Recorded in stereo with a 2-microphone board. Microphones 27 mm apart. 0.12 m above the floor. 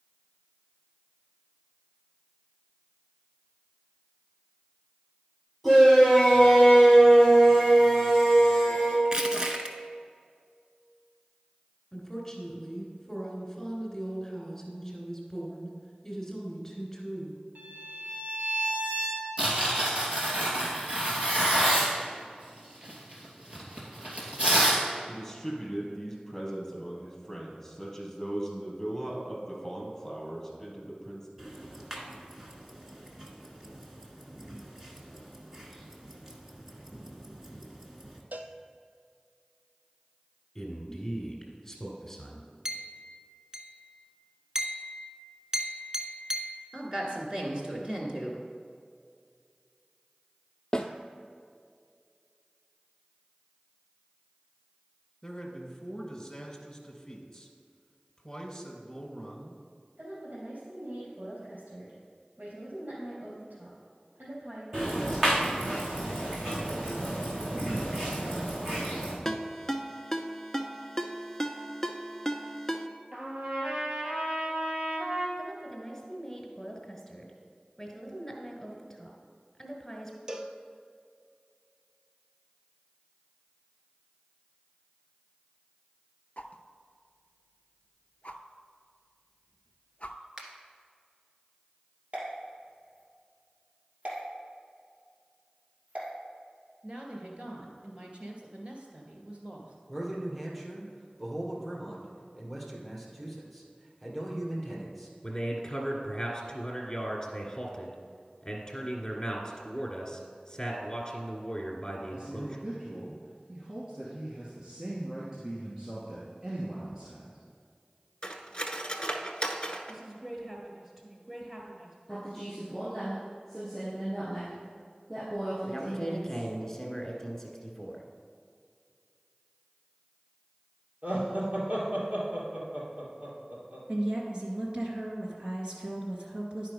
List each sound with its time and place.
5.6 s a shout: 10° right (ahead or behind), 3 m; by 8.9 s 15° left (ahead or behind), 1.9 m
9.1 s crushing: 30° right (ahead or behind), 0.7 m
11.9 s a woman speaking: 15° left (ahead or behind), 1.6 m
17.6 s a violin: 80° right, 3 m
19.4 s tearing paper: 45° right (ahead or behind), 2.5 m
25.1 s a man speaking: 10° left (ahead or behind), 2.5 m
31.4 s ticking: 15° right (ahead or behind), 1.4 m
38.3 s a cowbell: 80° right, 0.6 m
40.5 s a man speaking: 15° left (ahead or behind), 1.6 m
42.6 s a clink: 25° right (ahead or behind), 0.7 m
46.7 s a woman speaking: 30° right (ahead or behind), 1.6 m
50.7 s a snare drum: 25° left (ahead or behind), 0.7 m
55.2 s a man speaking: 15° left (ahead or behind), 1.4 m
60.0 s a woman speaking: 60° right (ahead or behind), 3 m
64.7 s ticking: 25° right (ahead or behind), 3 m
69.2 s a ringtone: 15° left (ahead or behind), 0.5 m
73.1 s a trumpet: 40° right (ahead or behind), 2.5 m
75.4 s a woman speaking: 10° left (ahead or behind), 1.6 m
80.3 s a cowbell: 25° right (ahead or behind), 0.7 m
86.4 s a whoosh: 50° left (ahead or behind), 0.5 m
90.4 s a finger snap: 25° right (ahead or behind), 1.4 m
92.1 s a pop: 45° right (ahead or behind), 2.5 m
96.8 s a woman speaking: 45° right (ahead or behind), 1.9 m
99.9 s a man speaking: 5° right (ahead or behind), 2.5 m
105.2 s a man speaking: 30° left (ahead or behind), 1.4 m
112.1 s a man speaking: 30° right (ahead or behind), 2 m
118.2 s cutlery clinking: 30° left (ahead or behind), 0.8 m
119.9 s a woman speaking: 15° right (ahead or behind), 1.5 m
122.1 s a woman speaking: 10° left (ahead or behind), 3.5 m
125.7 s a man speaking: 15° left (ahead or behind), 1.2 m
131.0 s laughter: 60° right (ahead or behind), 3.5 m
133.9 s a woman speaking: 35° right (ahead or behind), 2 m